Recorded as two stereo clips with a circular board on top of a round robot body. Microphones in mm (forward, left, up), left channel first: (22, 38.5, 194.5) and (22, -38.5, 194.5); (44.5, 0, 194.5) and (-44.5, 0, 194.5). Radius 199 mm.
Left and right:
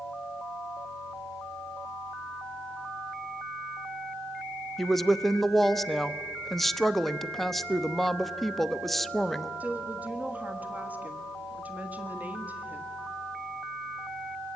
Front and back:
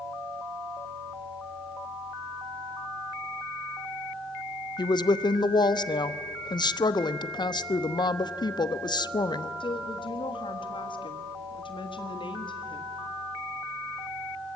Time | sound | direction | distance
4.8 | a woman speaking | 5° left | 1.0 m
9.6 | a woman speaking | 20° right | 1.5 m